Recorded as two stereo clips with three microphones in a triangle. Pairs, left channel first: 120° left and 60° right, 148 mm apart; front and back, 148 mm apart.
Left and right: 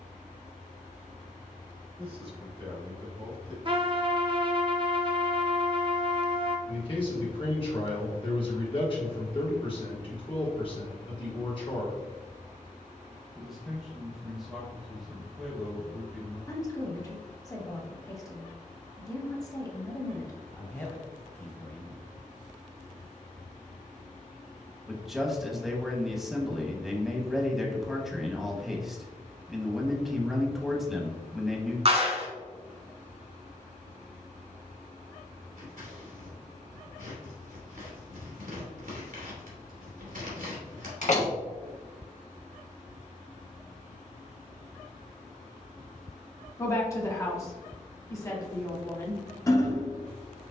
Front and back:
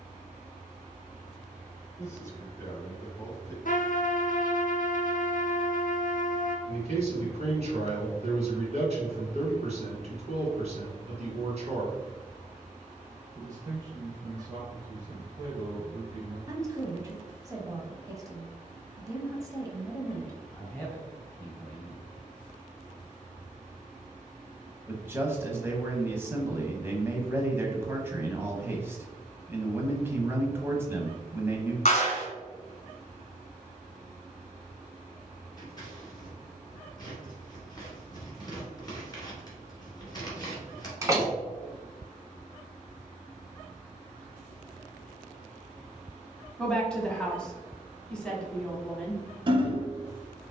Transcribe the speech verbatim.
This is comparing the Baltic. In the case of the Crane trial, there was a reduction from thirty percent to twelve percent of the ore charred. The distinction between Socrates and Plato would be... "That's good," said Barbara hastily. "I dare not stay another minute." "I have it," he agreed. But just as they were in the assembly, they made ready their departure in all haste, and the women came running towards them when they knew... "Go back to the house," he said to the old woman.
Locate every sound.
2.0 s a man speaking: 60° right, 1.4 m
3.6 s a trumpet: 10° right, 0.7 m
6.7 s a man speaking: 160° left, 2 m
13.3 s a man speaking: 145° right, 1.1 m
16.5 s a woman speaking: 150° left, 1.1 m
20.6 s a man speaking: 70° left, 1.7 m
24.9 s a man speaking: 145° right, 0.9 m
31.9 s a clap: 25° right, 1.5 m
35.6 s scissors: 60° right, 1.9 m
41.0 s a door slam: 115° left, 1.3 m
46.6 s a woman speaking: 75° left, 1.1 m
49.5 s hammering: 170° left, 0.6 m